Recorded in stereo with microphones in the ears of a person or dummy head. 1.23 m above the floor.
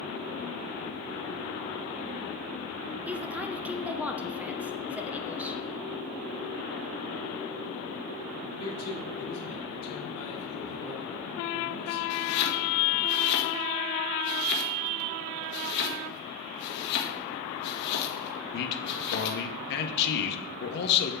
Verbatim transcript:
He's the kind of king they want in France, said Lady Bush. Here too, it was me, turned by a few of the wheat, barley, and cheese were also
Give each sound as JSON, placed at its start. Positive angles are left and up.
{"t": 3.0, "sound": "a woman speaking", "side_deg": -5, "distance_m": 0.6}
{"t": 8.6, "sound": "a man speaking", "side_deg": 75, "distance_m": 3.0}
{"t": 12.1, "sound": "chopping", "side_deg": 65, "distance_m": 1.7}
{"t": 18.5, "sound": "a man speaking", "side_deg": 60, "distance_m": 1.3}